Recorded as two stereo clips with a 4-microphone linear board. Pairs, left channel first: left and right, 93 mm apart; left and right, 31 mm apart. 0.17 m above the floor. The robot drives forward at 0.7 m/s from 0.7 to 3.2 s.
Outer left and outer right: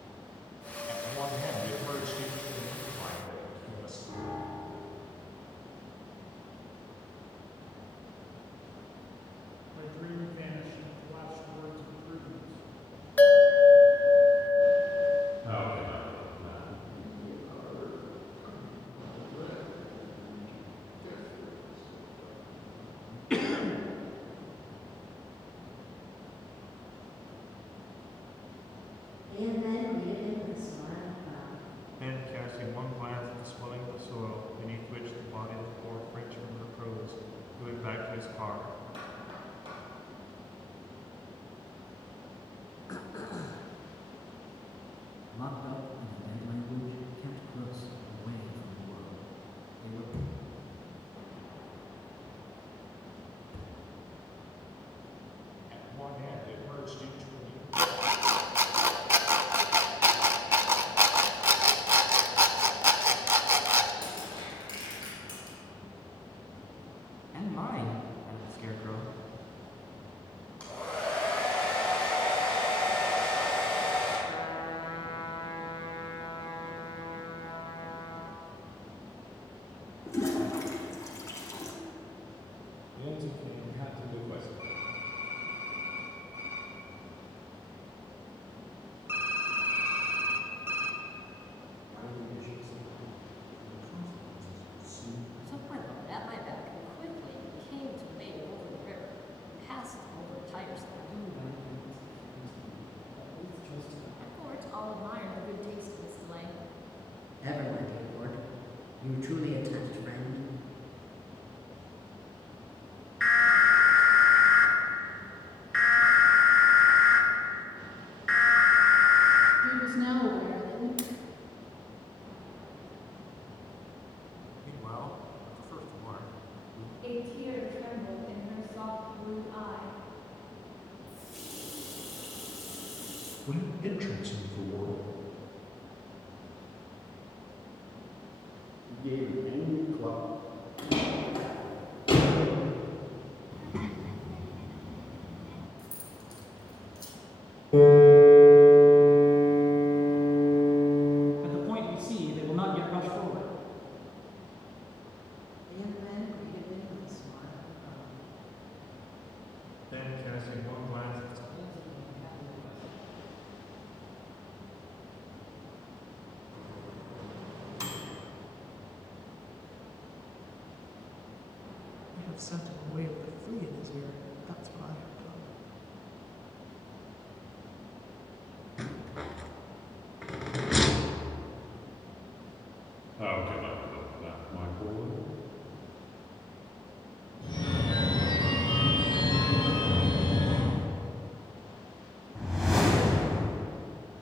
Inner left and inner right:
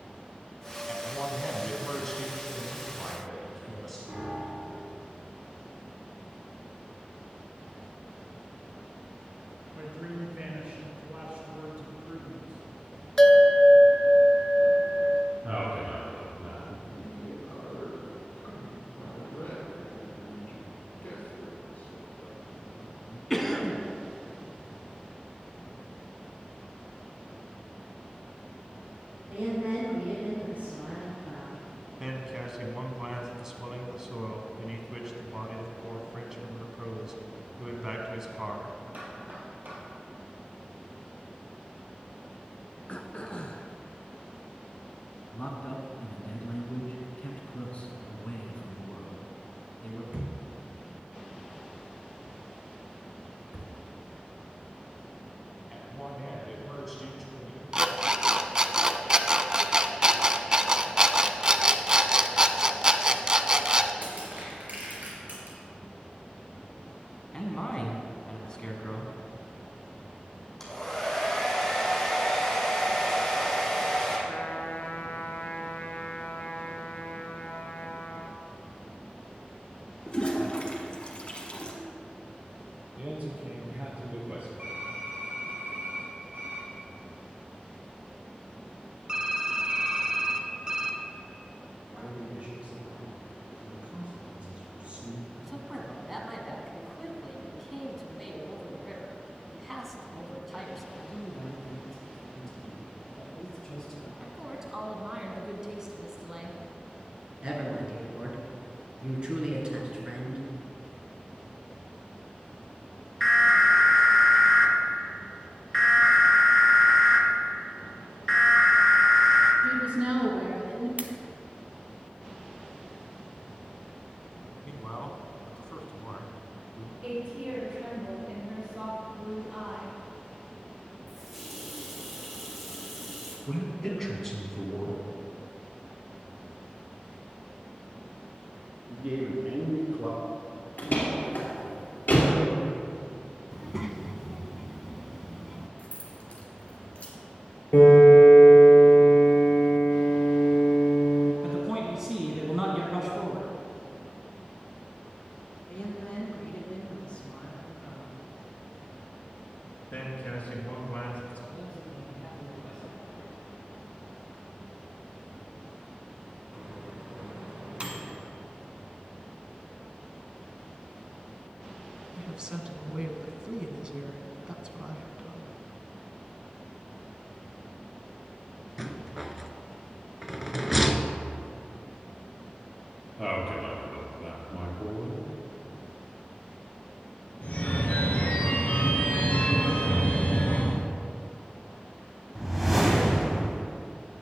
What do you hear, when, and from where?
0.9 s a man speaking: 10° left (ahead or behind), 1.3 m
4.1 s a piano: 55° right (ahead or behind), 3.5 m
9.7 s a man speaking: 50° right (ahead or behind), 3 m
13.2 s a bell: 20° left (ahead or behind), 1.0 m
15.4 s a man speaking: 45° right (ahead or behind), 2.5 m
16.9 s a man speaking: 70° left (ahead or behind), 4 m
23.3 s a cough: 10° left (ahead or behind), 1.6 m
29.3 s a woman speaking: 55° right (ahead or behind), 3.5 m
32.0 s a man speaking: 20° right (ahead or behind), 1.4 m
38.9 s knocking: 65° right (ahead or behind), 4 m
42.9 s throat clearing: 40° left (ahead or behind), 0.9 m
45.3 s a man speaking: 45° left (ahead or behind), 2.0 m
50.1 s a thud: 85° right, 2.0 m
55.7 s a man speaking: centre (ahead or behind), 1.6 m
57.7 s an alarm clock: 25° right (ahead or behind), 0.5 m
64.0 s crushing: 65° right (ahead or behind), 4 m
67.3 s a man speaking: 30° left (ahead or behind), 1.3 m
70.6 s a hair dryer: 10° left (ahead or behind), 3 m
74.3 s a trumpet: 65° left (ahead or behind), 0.8 m
80.1 s a toilet flushing: 35° left (ahead or behind), 1.7 m
83.0 s a man speaking: 55° right (ahead or behind), 3.5 m
84.6 s typing on a keyboard: 45° right (ahead or behind), 2.5 m
89.1 s typing on a keyboard: 25° right (ahead or behind), 1.2 m
91.9 s a man speaking: 40° right (ahead or behind), 4 m
95.4 s a man speaking: centre (ahead or behind), 1.7 m
100.9 s a man speaking: 15° left (ahead or behind), 4 m
104.2 s a woman speaking: 20° right (ahead or behind), 1.2 m
107.4 s a man speaking: 30° right (ahead or behind), 2.5 m
113.2 s an alarm: centre (ahead or behind), 2 m
119.6 s a woman speaking: 50° right (ahead or behind), 2.5 m
121.0 s a pop: 60° right (ahead or behind), 0.7 m
124.7 s a man speaking: 30° left (ahead or behind), 1.2 m
127.0 s a woman speaking: 50° right (ahead or behind), 4.5 m
131.1 s a running tap: 5° right (ahead or behind), 3 m
133.5 s a man speaking: 5° left (ahead or behind), 1.8 m
138.9 s a man speaking: 50° right (ahead or behind), 1.6 m
140.8 s a door slam: 70° left (ahead or behind), 2.5 m
143.5 s a child speaking: 10° right (ahead or behind), 0.7 m
145.8 s keys jangling: 45° left (ahead or behind), 1.8 m
147.7 s a piano: 70° left (ahead or behind), 2.0 m
151.4 s a man speaking: 15° right (ahead or behind), 1.4 m
155.7 s a woman speaking: 40° left (ahead or behind), 1.5 m
159.9 s a man speaking: 55° left (ahead or behind), 3 m
161.5 s a man speaking: 10° left (ahead or behind), 4 m
166.5 s a microwave: 40° right (ahead or behind), 1.5 m
172.2 s a woman speaking: 30° right (ahead or behind), 1.1 m
178.8 s a rattle: centre (ahead or behind), 0.7 m
183.2 s a man speaking: 10° right (ahead or behind), 3 m
187.4 s a phone ringing: 55° left (ahead or behind), 1.3 m
192.3 s a whoosh: 5° right (ahead or behind), 3 m